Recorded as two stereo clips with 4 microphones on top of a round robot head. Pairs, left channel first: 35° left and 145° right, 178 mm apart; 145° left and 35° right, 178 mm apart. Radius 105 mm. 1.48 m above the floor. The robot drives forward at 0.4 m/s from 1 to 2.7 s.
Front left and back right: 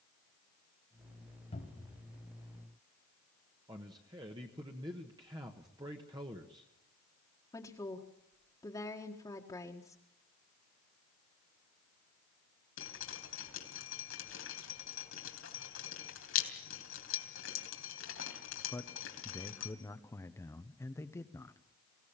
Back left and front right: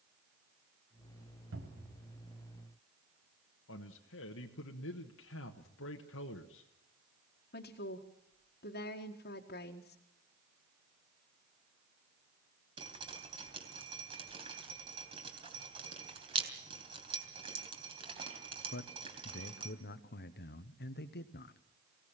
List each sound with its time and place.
1.5 s a cupboard door: 20° right, 2.5 m; by 2.0 s 25° right, 2.5 m
3.7 s a man speaking: 150° left, 1.4 m
7.5 s a woman speaking: 110° left, 1.8 m
12.8 s dripping: 25° left, 3 m
18.7 s a man speaking: 115° left, 0.9 m